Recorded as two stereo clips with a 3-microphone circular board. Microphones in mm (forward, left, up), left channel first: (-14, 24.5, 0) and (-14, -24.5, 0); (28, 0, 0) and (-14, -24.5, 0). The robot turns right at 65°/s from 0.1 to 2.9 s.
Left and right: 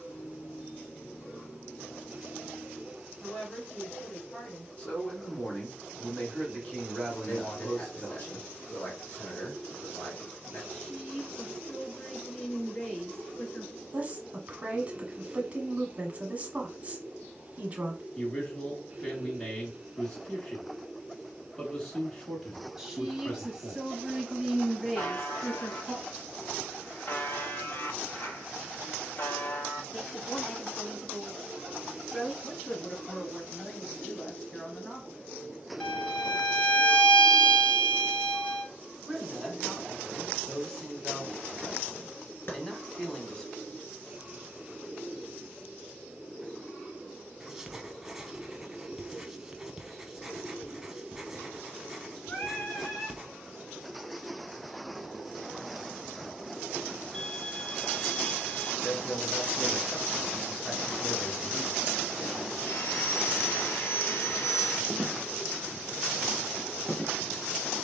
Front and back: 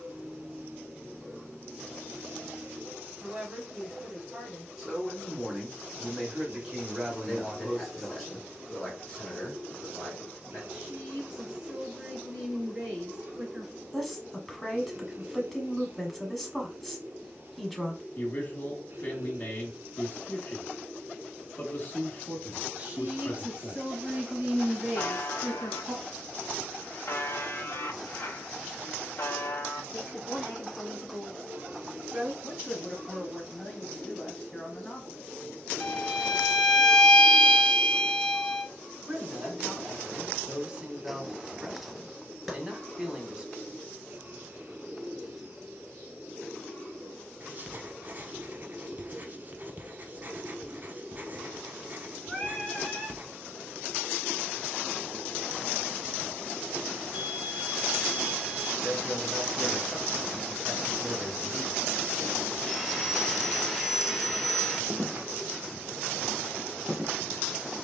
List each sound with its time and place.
3.2 s a woman speaking: 175° left, 2 m
4.8 s a man speaking: 130° left, 1.9 m
7.2 s a man speaking: 120° left, 1.7 m
10.7 s a woman speaking: 145° left, 3 m
13.9 s a woman speaking: 55° right, 1.2 m
18.1 s a man speaking: 30° left, 1.1 m
22.8 s a woman speaking: 160° right, 1.5 m
24.9 s a buzzer: 55° left, 0.8 m
29.9 s a woman speaking: 170° left, 2.5 m
32.4 s a man speaking: 65° left, 1.0 m
35.8 s a violin: 90° left, 0.8 m
39.0 s a woman speaking: 165° left, 1.1 m
42.5 s a clap: 125° left, 1.7 m
47.4 s writing: 165° right, 0.6 m
52.3 s singing: 140° left, 2 m
57.1 s a violin: 170° left, 3.5 m
58.8 s a man speaking: 160° left, 2.5 m
62.7 s sawing: 120° left, 1.3 m
64.9 s footsteps: 165° left, 0.9 m; by 67.1 s 170° left, 2.5 m